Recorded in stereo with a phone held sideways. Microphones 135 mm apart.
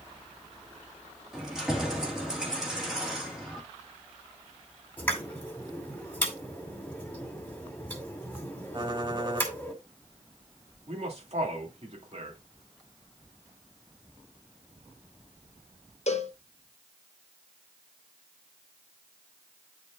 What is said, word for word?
We must follow, he declared.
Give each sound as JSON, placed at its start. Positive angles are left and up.
{"t": 1.3, "sound": "keys jangling", "side_deg": -5, "distance_m": 2.5}
{"t": 5.0, "sound": "a pop", "side_deg": 15, "distance_m": 2.5}
{"t": 8.7, "sound": "typing on a keyboard", "side_deg": -35, "distance_m": 1.3}
{"t": 10.9, "sound": "a man speaking", "side_deg": -50, "distance_m": 3.0}
{"t": 16.1, "sound": "a cowbell", "side_deg": 55, "distance_m": 0.8}